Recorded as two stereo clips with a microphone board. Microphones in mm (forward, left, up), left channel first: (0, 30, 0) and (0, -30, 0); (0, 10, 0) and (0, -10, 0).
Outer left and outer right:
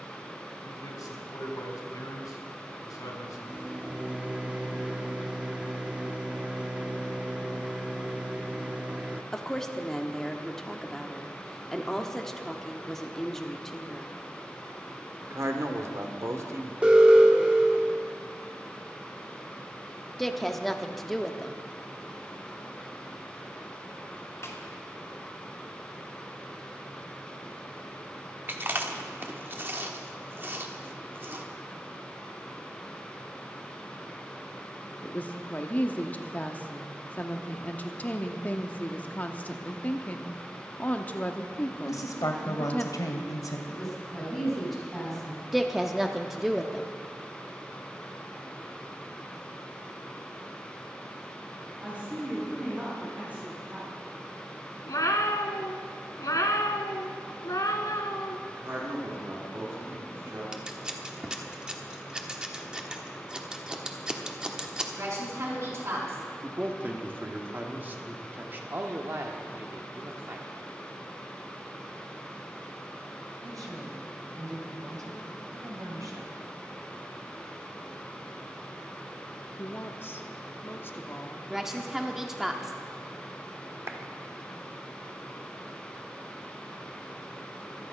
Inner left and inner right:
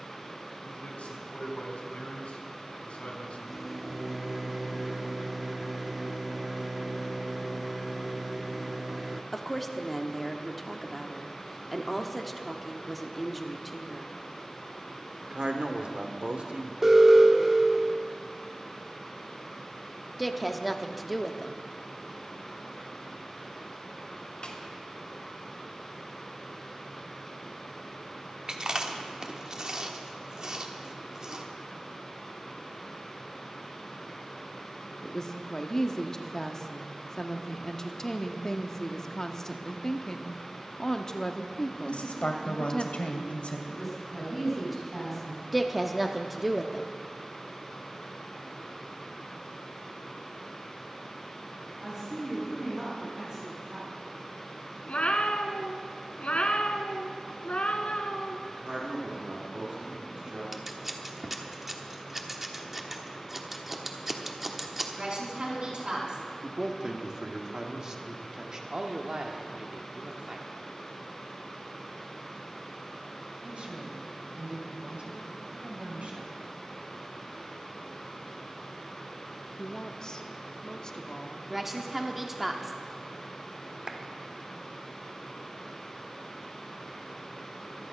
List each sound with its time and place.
0.7 s a man speaking: 75° left (ahead or behind), 3.5 m
3.5 s a microwave: 15° right (ahead or behind), 0.6 m
9.3 s a woman speaking: 5° left (ahead or behind), 1.1 m
15.2 s a man speaking: 55° right (ahead or behind), 1.5 m
16.8 s an alarm: 20° right (ahead or behind), 1.8 m
20.2 s a woman speaking: 5° left (ahead or behind), 0.9 m
24.4 s a snare drum: 50° left (ahead or behind), 2 m
28.5 s chewing: 35° right (ahead or behind), 1.1 m
35.0 s a woman speaking: 25° left (ahead or behind), 0.9 m
41.9 s a woman speaking: 75° left (ahead or behind), 2.5 m
43.7 s a woman speaking: 5° left (ahead or behind), 4.5 m
45.5 s a woman speaking: 5° right (ahead or behind), 0.7 m
51.8 s a woman speaking: 25° right (ahead or behind), 4.5 m
54.9 s a cat meowing: 80° left, 1.4 m
58.5 s a man speaking: 55° right (ahead or behind), 6 m
60.5 s scissors: 15° right (ahead or behind), 1.1 m
64.9 s a woman speaking: 55° right (ahead or behind), 5 m
66.4 s a man speaking: 30° right (ahead or behind), 1.4 m
68.7 s a man speaking: 45° right (ahead or behind), 0.9 m
73.4 s a woman speaking: 70° right (ahead or behind), 3 m
79.6 s a woman speaking: 35° left (ahead or behind), 1.0 m
81.5 s a woman speaking: 5° right (ahead or behind), 0.8 m
83.9 s a clap: 45° right (ahead or behind), 1.1 m